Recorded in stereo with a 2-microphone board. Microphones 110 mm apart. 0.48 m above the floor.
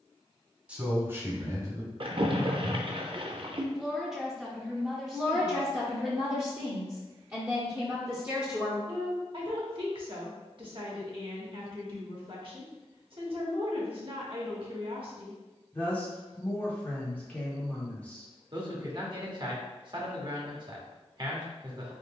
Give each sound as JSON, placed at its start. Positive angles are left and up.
{"t": 0.7, "sound": "a man speaking", "side_deg": -10, "distance_m": 1.2}
{"t": 2.0, "sound": "a splash", "side_deg": -50, "distance_m": 0.5}
{"t": 3.8, "sound": "a woman speaking", "side_deg": -5, "distance_m": 0.7}
{"t": 5.1, "sound": "a woman speaking", "side_deg": -20, "distance_m": 0.9}
{"t": 8.9, "sound": "a woman speaking", "side_deg": -50, "distance_m": 1.3}
{"t": 15.7, "sound": "a woman speaking", "side_deg": 15, "distance_m": 1.3}
{"t": 18.5, "sound": "a man speaking", "side_deg": -45, "distance_m": 1.1}